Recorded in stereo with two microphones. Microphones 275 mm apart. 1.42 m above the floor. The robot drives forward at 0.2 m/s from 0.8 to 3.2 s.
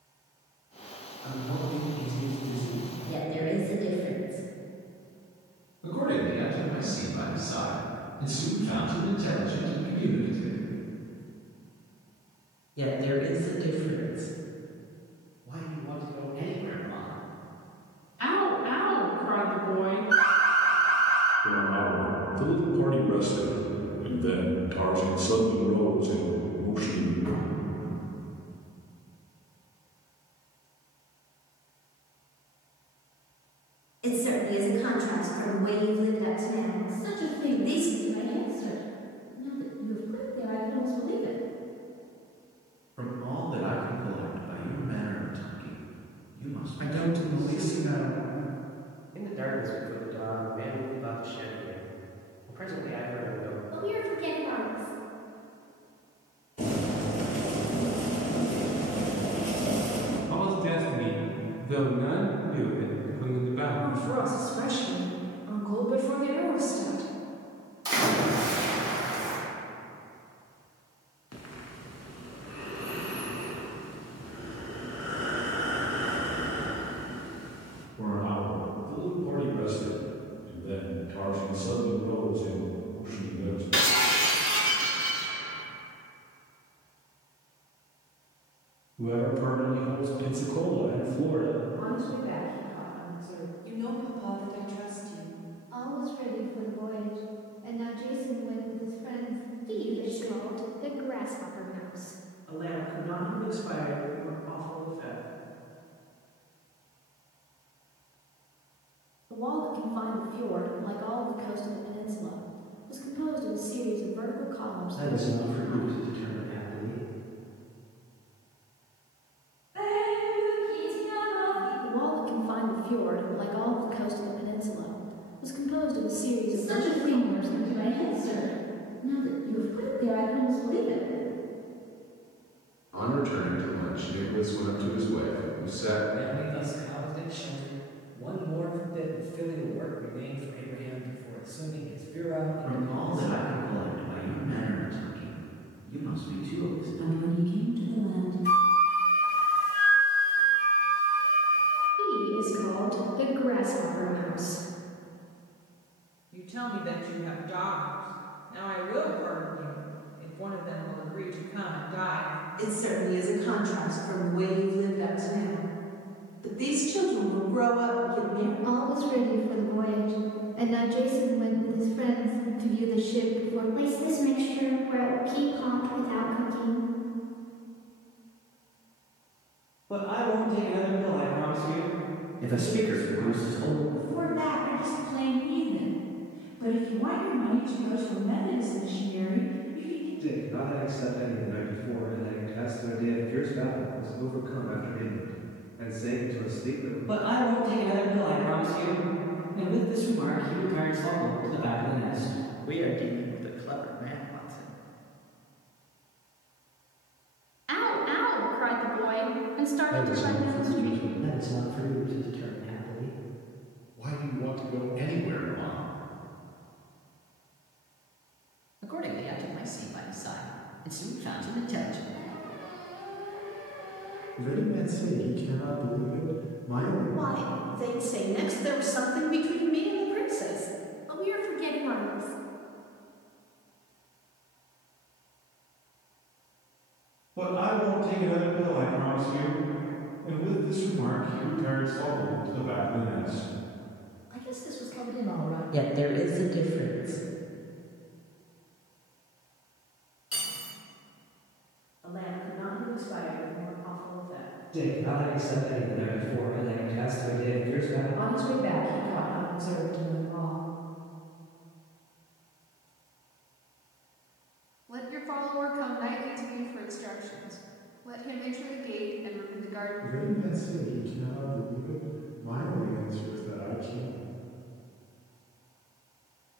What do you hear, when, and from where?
1.2 s a man speaking: 40° left (ahead or behind), 1.9 m; by 2.9 s 35° left (ahead or behind), 2 m
3.1 s a woman speaking: 10° left (ahead or behind), 1.2 m
5.8 s a man speaking: 80° left, 1.3 m
12.8 s a woman speaking: 65° left (ahead or behind), 0.8 m
15.4 s a man speaking: 35° right (ahead or behind), 1.3 m
18.2 s a woman speaking: 60° left (ahead or behind), 0.9 m
20.1 s an alarm: 35° right (ahead or behind), 1.4 m
21.4 s a man speaking: 55° left (ahead or behind), 0.7 m
27.2 s a cupboard door: 5° right (ahead or behind), 1.6 m
34.0 s a woman speaking: 75° left (ahead or behind), 0.9 m
36.9 s a woman speaking: 85° left, 2.0 m
43.0 s a man speaking: 25° right (ahead or behind), 1.0 m
46.8 s a man speaking: 70° left (ahead or behind), 0.8 m
49.1 s a man speaking: 10° right (ahead or behind), 0.9 m
53.7 s a woman speaking: 25° right (ahead or behind), 0.8 m
56.6 s boiling: 30° left (ahead or behind), 0.8 m
60.3 s a man speaking: 45° right (ahead or behind), 0.8 m
63.8 s a woman speaking: 10° right (ahead or behind), 0.5 m
67.8 s a splash: 15° right (ahead or behind), 0.9 m
71.3 s breathing: 65° left (ahead or behind), 0.5 m
78.0 s a man speaking: 15° left (ahead or behind), 1.4 m
83.7 s breaking glass: 50° left (ahead or behind), 0.9 m
89.0 s a man speaking: 30° right (ahead or behind), 1.1 m
91.8 s a woman speaking: 70° left (ahead or behind), 1.0 m
93.6 s a woman speaking: 15° left (ahead or behind), 1.0 m
95.7 s a woman speaking: 15° left (ahead or behind), 1.5 m
99.7 s a woman speaking: 5° left (ahead or behind), 0.6 m
102.5 s a woman speaking: 50° left (ahead or behind), 1.8 m
109.3 s a woman speaking: 50° right (ahead or behind), 0.8 m
115.0 s a man speaking: 15° right (ahead or behind), 1.7 m
119.8 s dripping: 35° right (ahead or behind), 1.1 m
121.8 s a woman speaking: 55° left (ahead or behind), 0.5 m
126.5 s a woman speaking: 75° left (ahead or behind), 1.6 m
132.9 s a man speaking: 85° left, 1.0 m
136.1 s a man speaking: 35° right (ahead or behind), 1.4 m
142.7 s a man speaking: 5° left (ahead or behind), 1.5 m
147.0 s a woman speaking: 35° right (ahead or behind), 1.2 m
148.4 s a flute: 40° left (ahead or behind), 0.8 m
152.0 s a woman speaking: 65° left (ahead or behind), 0.8 m
156.3 s a woman speaking: 40° left (ahead or behind), 0.7 m
162.6 s a woman speaking: 85° left, 1.1 m
168.6 s a woman speaking: 50° right (ahead or behind), 0.7 m
173.8 s a woman speaking: 80° left, 1.0 m
179.9 s a man speaking: 10° left (ahead or behind), 0.5 m
182.4 s a man speaking: 35° right (ahead or behind), 1.3 m
183.9 s a woman speaking: 80° left, 0.7 m
190.2 s a man speaking: 60° left (ahead or behind), 2.0 m
197.1 s a man speaking: 20° right (ahead or behind), 1.5 m
202.7 s a man speaking: 45° left (ahead or behind), 0.5 m
207.7 s a woman speaking: 50° right (ahead or behind), 0.5 m
209.9 s a man speaking: 20° right (ahead or behind), 0.8 m
211.2 s a man speaking: centre (ahead or behind), 0.7 m
214.0 s a man speaking: 35° left (ahead or behind), 0.6 m
218.8 s a man speaking: 45° right (ahead or behind), 0.7 m
222.1 s a squeak: 5° left (ahead or behind), 1.9 m
224.4 s a man speaking: 70° left (ahead or behind), 0.6 m
227.2 s a woman speaking: centre (ahead or behind), 0.9 m
231.1 s a woman speaking: 80° left, 0.5 m
237.4 s a man speaking: 30° right (ahead or behind), 1.7 m
244.3 s a man speaking: 10° left (ahead or behind), 0.8 m
245.7 s a woman speaking: 15° left (ahead or behind), 0.6 m
250.3 s cutlery clinking: 55° left (ahead or behind), 1.5 m
252.0 s a woman speaking: 10° left (ahead or behind), 1.8 m
254.7 s a man speaking: 20° right (ahead or behind), 0.9 m
258.1 s a woman speaking: 35° left (ahead or behind), 0.8 m
264.9 s a woman speaking: 10° right (ahead or behind), 0.6 m
270.0 s a man speaking: 25° right (ahead or behind), 1.7 m